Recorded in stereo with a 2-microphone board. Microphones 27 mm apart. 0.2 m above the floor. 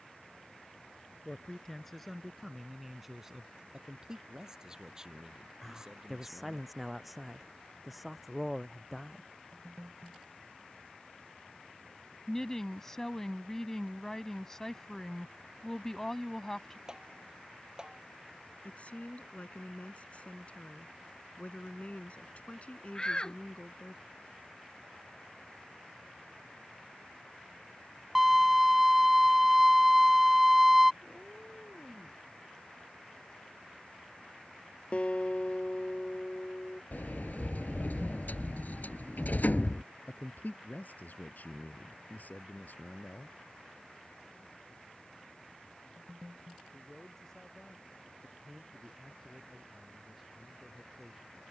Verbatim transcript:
Your pretense is unbecoming in angels of... A complete rest is what you need. Ah, there was silence now outside. The soft roar had died. Knitting, sewing, reading, writing, ciphering will be all you will have to... It seemed like an immense cemetery, where the remains of twenty ages mingled their... A complete rest is what you need, he said to Miss Rundell. The road to South Africa, it came to the accurate outline of his dream they had played for.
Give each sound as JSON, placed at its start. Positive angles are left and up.
{"t": 1.2, "sound": "a man speaking", "side_deg": 10}
{"t": 3.7, "sound": "a man speaking", "side_deg": -25}
{"t": 5.6, "sound": "a man speaking", "side_deg": -5}
{"t": 12.3, "sound": "a woman speaking", "side_deg": 15}
{"t": 16.9, "sound": "tapping", "side_deg": -25}
{"t": 18.6, "sound": "a woman speaking", "side_deg": 50}
{"t": 22.9, "sound": "a shout", "side_deg": 25}
{"t": 28.1, "sound": "a violin", "side_deg": -10}
{"t": 31.0, "sound": "a cat meowing", "side_deg": 55}
{"t": 34.9, "sound": "a guitar", "side_deg": 40}
{"t": 36.9, "sound": "a sliding door", "side_deg": 75}
{"t": 40.1, "sound": "a man speaking", "side_deg": 75}
{"t": 46.7, "sound": "a man speaking", "side_deg": 15}
{"t": 48.2, "sound": "a man speaking", "side_deg": -5}